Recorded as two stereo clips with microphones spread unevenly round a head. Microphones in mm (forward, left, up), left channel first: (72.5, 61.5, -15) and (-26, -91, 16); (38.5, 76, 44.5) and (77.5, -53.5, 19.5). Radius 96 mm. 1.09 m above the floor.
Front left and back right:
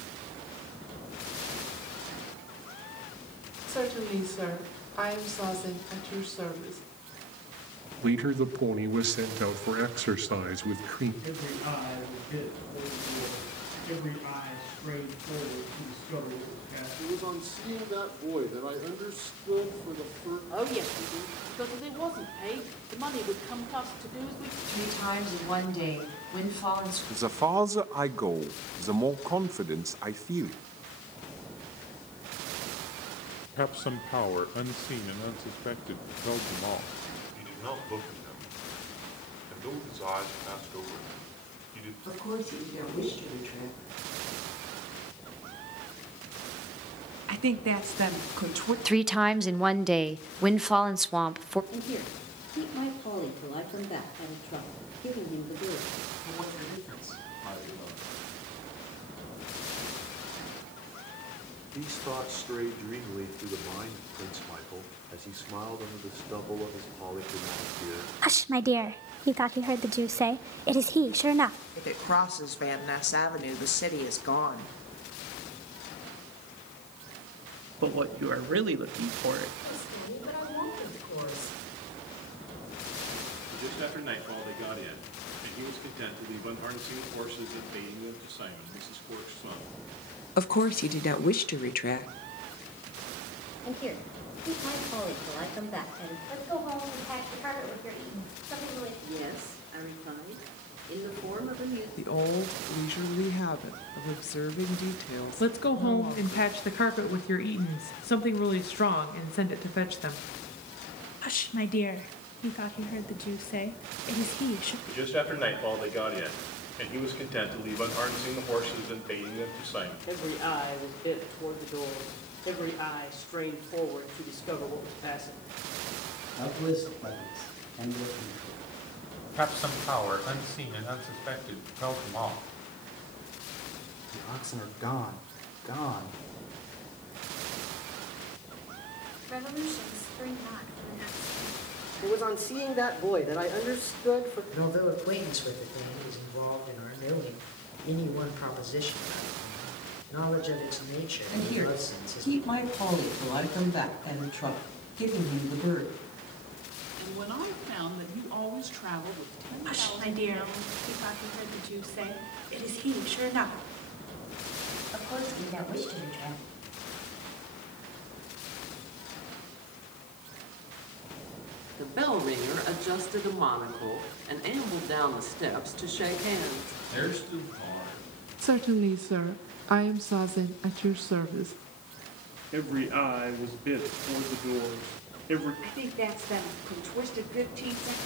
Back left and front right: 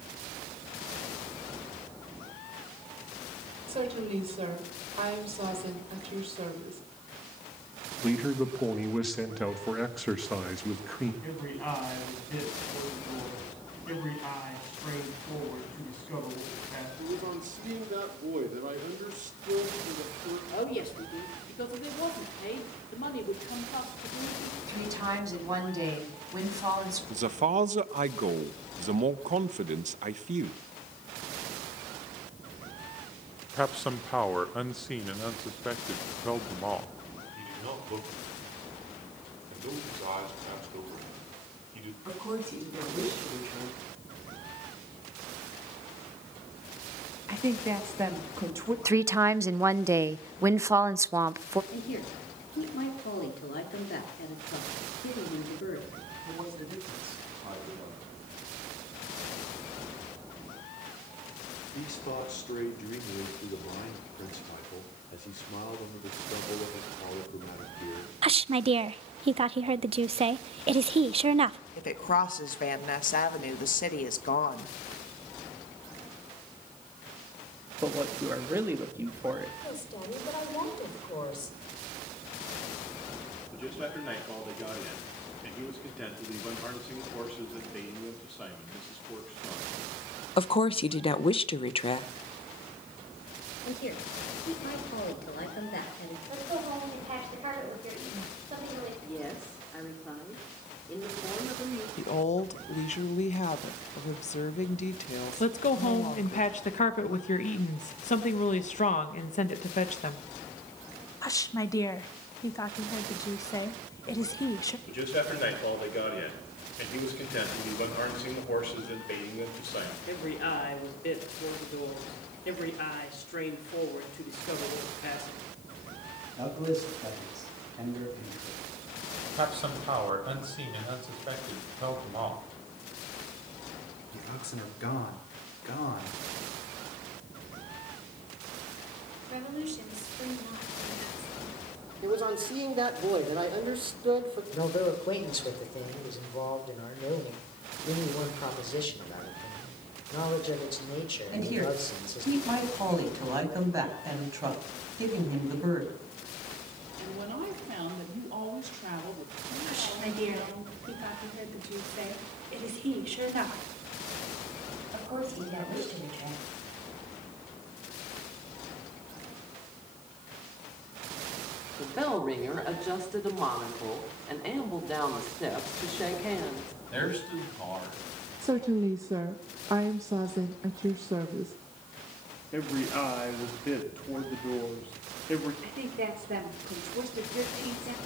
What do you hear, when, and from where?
3.7 s a woman speaking: 30° right, 5.5 m
8.0 s a man speaking: 160° right, 1.4 m
11.2 s a man speaking: 30° left, 8 m
17.0 s a man speaking: 60° right, 3 m
20.5 s a woman speaking: 150° left, 2.5 m
24.7 s a woman speaking: 10° right, 8 m
27.1 s a man speaking: 50° right, 0.7 m
33.6 s a man speaking: 20° left, 0.6 m
37.4 s a man speaking: 35° right, 4.5 m
42.0 s a woman speaking: straight ahead, 9 m
47.3 s a woman speaking: 145° right, 1.8 m
48.9 s a woman speaking: 25° right, 0.8 m
51.7 s a woman speaking: 120° left, 2.5 m
56.2 s a man speaking: 25° right, 9 m
61.7 s a man speaking: 155° left, 3 m
68.2 s a woman speaking: 45° right, 0.6 m
71.8 s a woman speaking: 85° left, 1.2 m
77.8 s a man speaking: 150° right, 1.2 m
79.6 s a woman speaking: 50° left, 4.5 m
83.5 s a man speaking: 165° right, 3 m
90.4 s a woman speaking: 60° left, 1.0 m
93.7 s a woman speaking: 140° left, 4.5 m
96.3 s a woman speaking: 25° right, 6.5 m
99.0 s a woman speaking: 170° right, 2 m
102.0 s a woman speaking: 70° left, 1.0 m
105.4 s a woman speaking: 80° left, 1.4 m
111.2 s a woman speaking: 40° left, 1.2 m
114.9 s a man speaking: 140° left, 4.5 m
120.1 s a man speaking: 130° left, 4 m
126.4 s a man speaking: 10° right, 8.5 m
129.4 s a man speaking: 25° right, 6 m
134.1 s a man speaking: 130° left, 2.5 m
139.3 s a woman speaking: 40° right, 5.5 m
142.0 s a man speaking: 25° right, 3 m
144.5 s a man speaking: 55° left, 3.5 m
151.3 s a woman speaking: 10° right, 6.5 m
157.0 s a woman speaking: 115° right, 3 m
159.7 s a woman speaking: 115° right, 4 m
164.9 s a woman speaking: 30° right, 7.5 m
171.8 s a woman speaking: 165° right, 2.5 m
176.9 s a man speaking: 30° left, 7.5 m
178.4 s a woman speaking: 145° right, 0.7 m
182.5 s a man speaking: 170° right, 1.8 m
185.6 s a woman speaking: 95° right, 3 m